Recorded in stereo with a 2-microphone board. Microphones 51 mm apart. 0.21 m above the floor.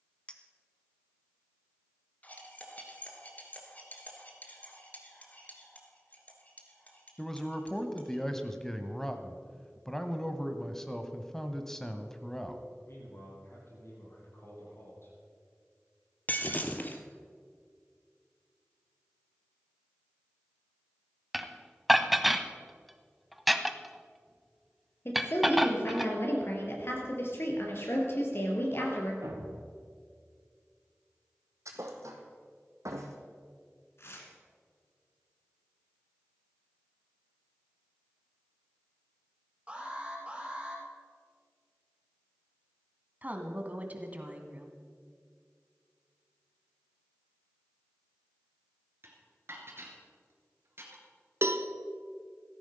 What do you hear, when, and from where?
0.3 s a clink: 20° left (ahead or behind), 1.1 m
2.2 s cutlery clinking: 30° left (ahead or behind), 1.9 m
7.2 s a man speaking: 10° left (ahead or behind), 1.0 m
12.8 s a man speaking: 60° left (ahead or behind), 7.5 m
16.3 s breaking glass: 35° left (ahead or behind), 1.2 m
21.3 s dishes clattering: centre (ahead or behind), 0.7 m
25.1 s a woman speaking: 55° left (ahead or behind), 3.5 m
29.2 s a thud: 65° right (ahead or behind), 3.5 m
31.6 s a thud: 85° right, 2.0 m
34.0 s tearing paper: 55° left (ahead or behind), 2.5 m
39.7 s an alarm: 25° right (ahead or behind), 5 m
43.2 s a woman speaking: 30° right (ahead or behind), 1.7 m
49.0 s dishes clattering: 50° right (ahead or behind), 2.5 m
51.4 s a cowbell: 60° right (ahead or behind), 1.0 m